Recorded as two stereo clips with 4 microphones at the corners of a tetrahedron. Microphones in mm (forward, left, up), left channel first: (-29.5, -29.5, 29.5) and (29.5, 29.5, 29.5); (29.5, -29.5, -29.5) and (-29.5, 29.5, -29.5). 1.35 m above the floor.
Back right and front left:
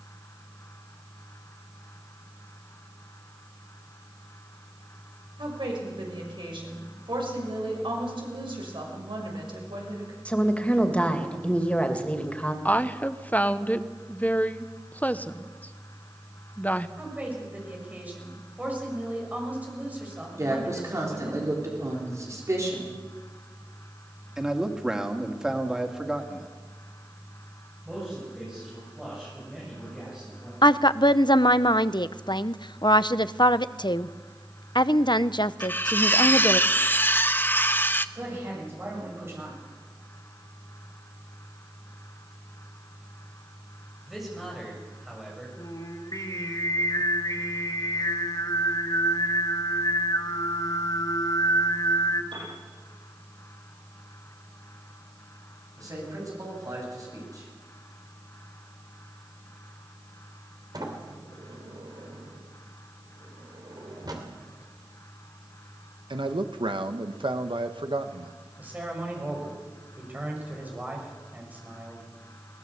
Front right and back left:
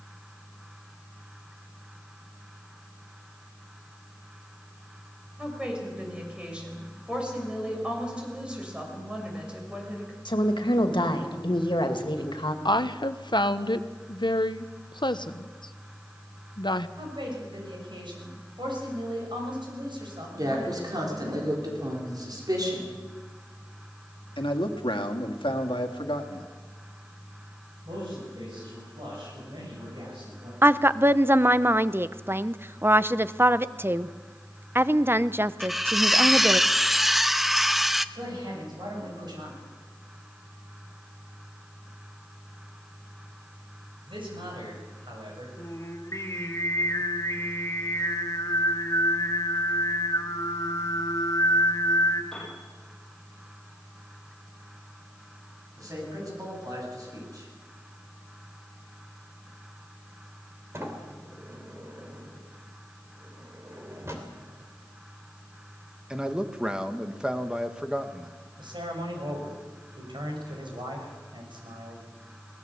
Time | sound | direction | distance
5.4 | a woman speaking | 60° left | 6.5 m
10.2 | a woman speaking | 60° right | 2 m
12.7 | a woman speaking | 65° right | 0.9 m
17.0 | a woman speaking | 115° left | 6.5 m
20.4 | a woman speaking | 95° left | 4.5 m
24.4 | a man speaking | 40° right | 2.0 m
27.8 | a man speaking | 125° left | 10 m
30.6 | a woman speaking | 160° right | 0.6 m
35.6 | cutlery clinking | 140° right | 0.6 m
38.1 | a woman speaking | 105° left | 9 m
44.0 | a man speaking | 130° left | 8 m
45.6 | singing | 100° right | 1.9 m
52.3 | a piano | 45° left | 8.5 m
55.8 | a man speaking | 90° left | 8 m
60.7 | a sliding door | 80° left | 3 m
66.1 | a man speaking | 55° left | 1.3 m
68.6 | a man speaking | 115° left | 5.5 m